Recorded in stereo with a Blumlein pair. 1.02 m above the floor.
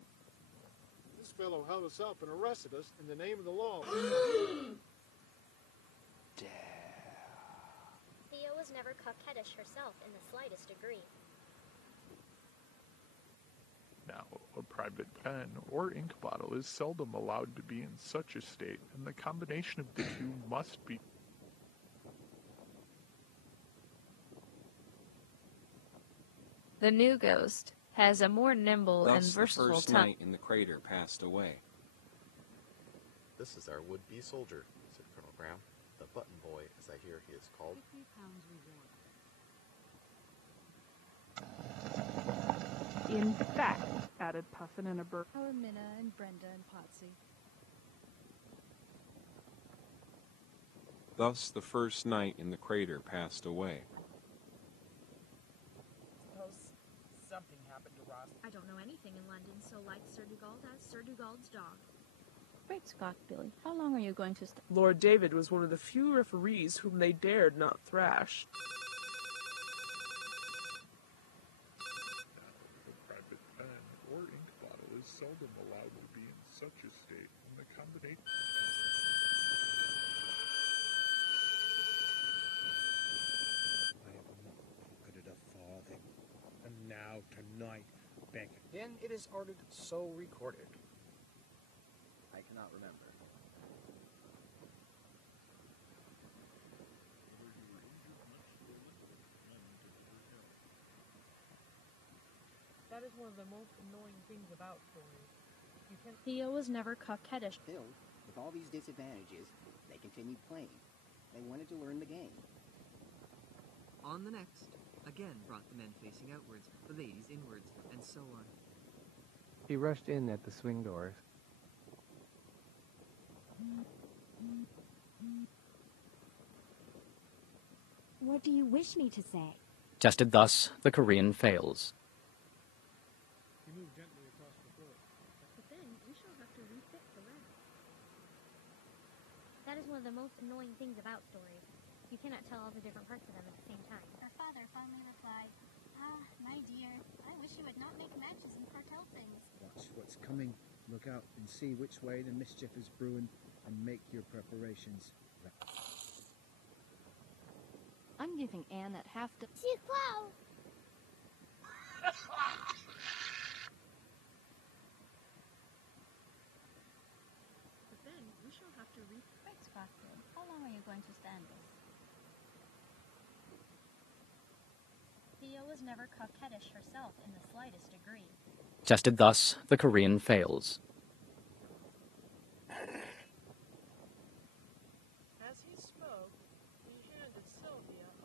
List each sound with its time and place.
1.2 s a man speaking: 65° left; by 4.7 s 30° left
3.8 s breathing: 15° left
6.4 s whispering: 40° left
8.3 s a woman speaking: 60° left
14.1 s a man speaking: 10° left
20.0 s a gunshot: 15° left
26.8 s a woman speaking: 60° left
29.1 s a man speaking: 65° left
33.4 s a man speaking: 40° left
37.7 s a woman speaking: 15° left
41.4 s boiling: 40° right
43.1 s a woman speaking: 5° left
45.3 s a woman speaking: 55° right
51.2 s a man speaking: 20° left
54.0 s knocking: 70° right
56.2 s a woman speaking: 15° left
58.4 s a woman speaking: 40° left
62.7 s a woman speaking: 35° right
64.7 s a woman speaking: 60° left
68.5 s a ringtone: straight ahead
72.3 s a man speaking: 70° left
78.3 s a violin: 50° left
84.0 s a man speaking: 15° left
88.7 s a man speaking: 5° right
92.3 s a man speaking: 65° right
97.3 s a man speaking: 60° left
102.9 s a woman speaking: straight ahead
106.3 s a woman speaking: 15° left
107.7 s a man speaking: 20° left
114.0 s a woman speaking: 30° right
119.7 s a man speaking: 30° right
123.6 s a phone buzzing: 50° left
128.2 s a woman speaking: 60° left
130.0 s a man speaking: 40° left
133.7 s a man speaking: 5° left
135.6 s a woman speaking: 15° left
139.7 s a woman speaking: 50° left
144.2 s a woman speaking: 70° left
149.6 s a man speaking: 45° left
155.6 s a dropped coin: 60° right
158.2 s a woman speaking: straight ahead
159.6 s a child speaking: 30° left
161.6 s a cough: 30° right
167.9 s a woman speaking: 30° right
169.4 s a woman speaking: 45° left
175.4 s a woman speaking: 15° left
178.9 s a man speaking: 10° left
182.7 s dishes clattering: straight ahead
185.4 s a woman speaking: 65° right